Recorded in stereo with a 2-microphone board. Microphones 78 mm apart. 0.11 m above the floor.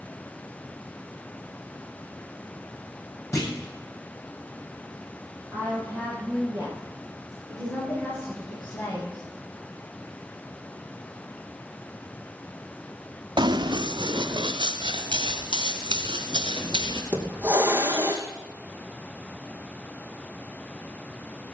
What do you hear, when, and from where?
3.3 s a clunk: 35° left (ahead or behind), 9.5 m
5.5 s a woman speaking: 10° right (ahead or behind), 8.5 m
7.5 s a woman speaking: 15° left (ahead or behind), 9.5 m
13.4 s running footsteps: 70° right (ahead or behind), 1.3 m; by 17.0 s 80° right, 5 m
17.1 s a hiss: 25° right (ahead or behind), 2.5 m